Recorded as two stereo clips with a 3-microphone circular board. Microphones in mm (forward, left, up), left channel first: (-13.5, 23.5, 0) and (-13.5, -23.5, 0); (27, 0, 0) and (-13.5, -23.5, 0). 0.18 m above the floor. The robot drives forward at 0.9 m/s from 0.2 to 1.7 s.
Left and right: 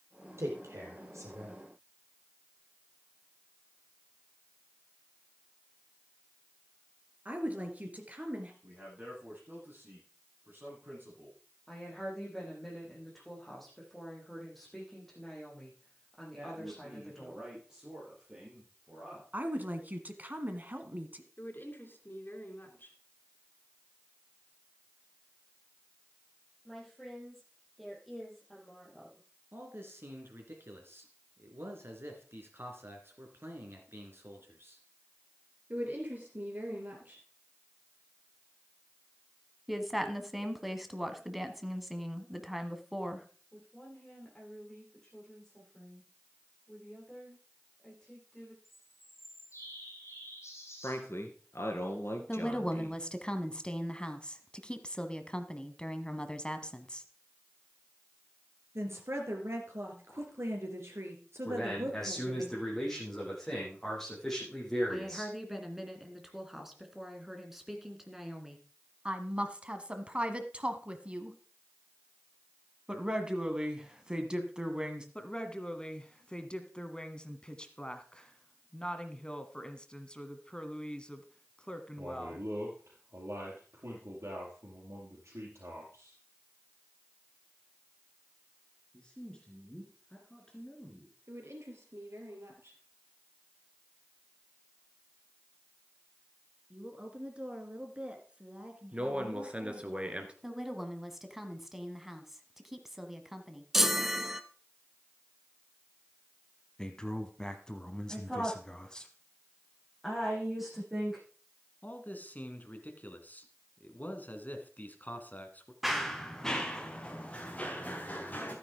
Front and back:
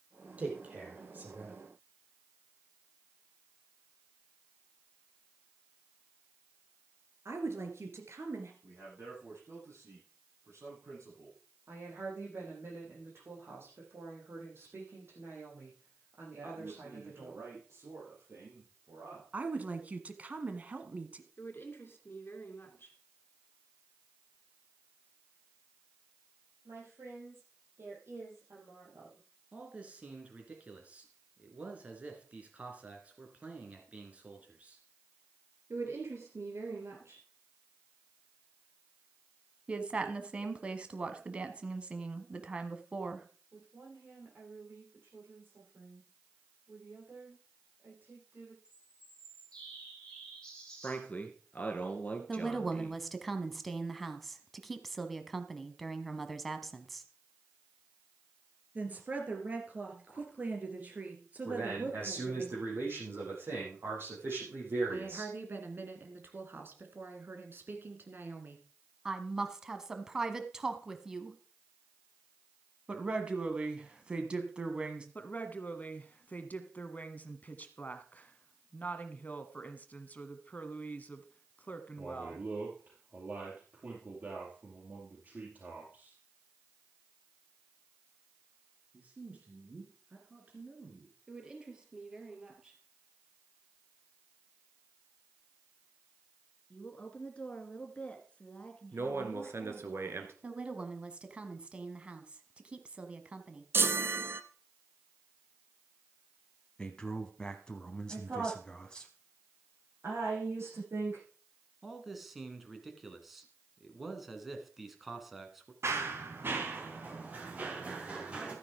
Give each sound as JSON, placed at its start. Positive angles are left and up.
{"t": 0.4, "sound": "a man speaking", "azimuth_deg": -90, "distance_m": 4.5}
{"t": 7.2, "sound": "a woman speaking", "azimuth_deg": -145, "distance_m": 2.5}
{"t": 8.6, "sound": "a man speaking", "azimuth_deg": -135, "distance_m": 8.0}
{"t": 11.7, "sound": "a woman speaking", "azimuth_deg": 175, "distance_m": 7.5}
{"t": 16.3, "sound": "a man speaking", "azimuth_deg": -165, "distance_m": 5.5}
{"t": 19.3, "sound": "a woman speaking", "azimuth_deg": -110, "distance_m": 1.3}
{"t": 21.4, "sound": "a woman speaking", "azimuth_deg": 60, "distance_m": 2.5}
{"t": 26.6, "sound": "a woman speaking", "azimuth_deg": 180, "distance_m": 4.5}
{"t": 29.5, "sound": "a man speaking", "azimuth_deg": -95, "distance_m": 3.0}
{"t": 35.7, "sound": "a woman speaking", "azimuth_deg": -140, "distance_m": 3.0}
{"t": 39.7, "sound": "a woman speaking", "azimuth_deg": -175, "distance_m": 1.2}
{"t": 43.5, "sound": "a woman speaking", "azimuth_deg": 165, "distance_m": 9.5}
{"t": 48.6, "sound": "a bird", "azimuth_deg": 105, "distance_m": 4.5}
{"t": 50.8, "sound": "a man speaking", "azimuth_deg": 90, "distance_m": 2.5}
{"t": 52.3, "sound": "a woman speaking", "azimuth_deg": 115, "distance_m": 1.0}
{"t": 58.8, "sound": "a woman speaking", "azimuth_deg": -95, "distance_m": 3.0}
{"t": 61.5, "sound": "a man speaking", "azimuth_deg": 175, "distance_m": 7.5}
{"t": 64.9, "sound": "a woman speaking", "azimuth_deg": -170, "distance_m": 2.5}
{"t": 69.0, "sound": "a woman speaking", "azimuth_deg": -90, "distance_m": 1.1}
{"t": 72.9, "sound": "a woman speaking", "azimuth_deg": -125, "distance_m": 1.5}
{"t": 75.2, "sound": "a woman speaking", "azimuth_deg": 35, "distance_m": 1.4}
{"t": 82.0, "sound": "a man speaking", "azimuth_deg": -100, "distance_m": 4.0}
{"t": 88.9, "sound": "a man speaking", "azimuth_deg": 160, "distance_m": 2.5}
{"t": 91.3, "sound": "a woman speaking", "azimuth_deg": -75, "distance_m": 3.0}
{"t": 96.7, "sound": "a woman speaking", "azimuth_deg": -30, "distance_m": 2.5}
{"t": 98.9, "sound": "a man speaking", "azimuth_deg": -150, "distance_m": 2.0}
{"t": 100.4, "sound": "a woman speaking", "azimuth_deg": -165, "distance_m": 1.2}
{"t": 103.7, "sound": "a chime", "azimuth_deg": -175, "distance_m": 0.7}
{"t": 106.8, "sound": "a man speaking", "azimuth_deg": 50, "distance_m": 1.0}
{"t": 108.1, "sound": "a woman speaking", "azimuth_deg": 180, "distance_m": 9.5}
{"t": 111.8, "sound": "a man speaking", "azimuth_deg": 125, "distance_m": 1.8}
{"t": 115.8, "sound": "running footsteps", "azimuth_deg": -175, "distance_m": 2.0}